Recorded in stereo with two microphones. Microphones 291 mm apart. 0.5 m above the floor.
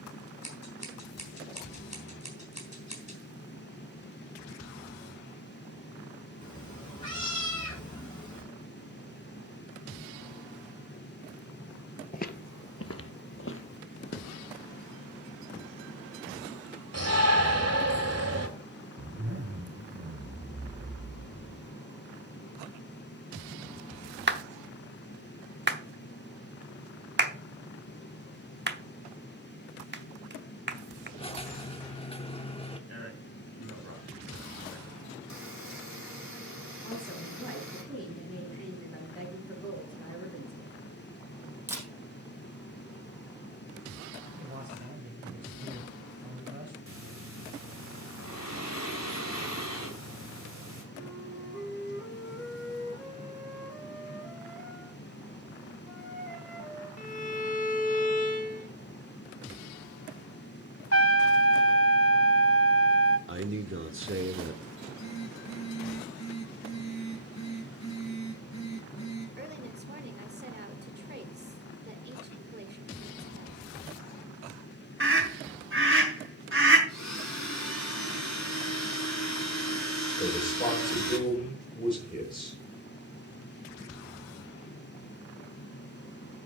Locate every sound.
0.4 s scissors: 65° left (ahead or behind), 3.5 m
6.4 s a cat meowing: 15° left (ahead or behind), 4.5 m
12.1 s footsteps: 30° left (ahead or behind), 0.7 m; by 14.4 s 35° left (ahead or behind), 1.7 m
16.9 s a shout: 55° right (ahead or behind), 2 m
19.0 s a zipper: 55° right (ahead or behind), 1.4 m
24.3 s a clap: 35° right (ahead or behind), 1.0 m
31.2 s a squeak: 20° left (ahead or behind), 0.8 m
32.9 s a man speaking: 55° right (ahead or behind), 3 m
35.3 s a buzzer: 65° left (ahead or behind), 6.5 m
36.8 s a woman speaking: 15° left (ahead or behind), 4 m
41.7 s a camera shutter: 10° right (ahead or behind), 4 m
44.4 s a man speaking: 35° right (ahead or behind), 2 m
46.9 s breathing: 65° left (ahead or behind), 2.5 m
50.9 s a flute: centre (ahead or behind), 4.5 m
57.0 s a violin: 30° left (ahead or behind), 0.7 m
60.9 s a trumpet: 50° left (ahead or behind), 0.7 m
63.3 s a man speaking: 45° right (ahead or behind), 0.9 m
64.8 s a phone buzzing: 65° left (ahead or behind), 3.5 m
69.4 s a woman speaking: 35° right (ahead or behind), 1.4 m
75.0 s a scream: 45° right (ahead or behind), 4 m
76.9 s a blender: 65° left (ahead or behind), 2.5 m
80.2 s a man speaking: 20° left (ahead or behind), 6 m